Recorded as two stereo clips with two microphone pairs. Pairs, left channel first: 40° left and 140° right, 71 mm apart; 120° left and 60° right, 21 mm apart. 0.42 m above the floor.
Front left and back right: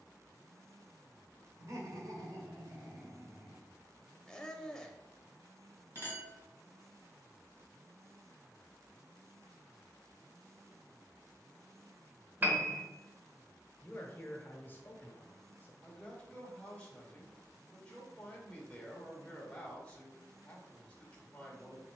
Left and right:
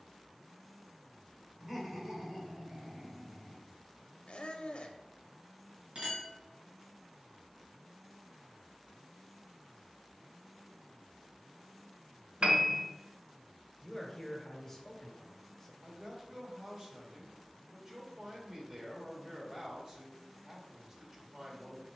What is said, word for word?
You are here highly spoken of. I've got to go house hunting, but you'll find me there or thereabouts. It happens that you find one of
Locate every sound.
1.6 s laughter: 130° right, 1.4 m
4.3 s a squeak: 120° left, 0.6 m
6.0 s a clink: 85° right, 1.5 m
12.4 s a piano: 85° right, 0.8 m
13.8 s a man speaking: 70° left, 0.9 m
15.8 s a man speaking: 20° right, 1.2 m